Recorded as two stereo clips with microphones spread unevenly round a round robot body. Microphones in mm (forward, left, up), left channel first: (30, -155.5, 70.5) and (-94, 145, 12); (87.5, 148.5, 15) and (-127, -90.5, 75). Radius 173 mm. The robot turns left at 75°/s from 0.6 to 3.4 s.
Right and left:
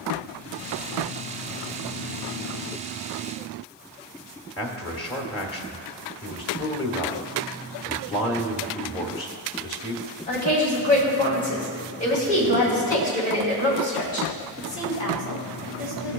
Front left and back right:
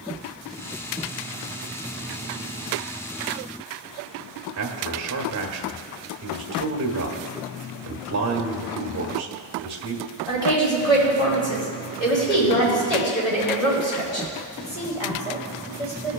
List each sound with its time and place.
4.6 s a man speaking: 105° right, 1.6 m
10.3 s a woman speaking: straight ahead, 3.5 m
14.6 s a woman speaking: 10° right, 2.5 m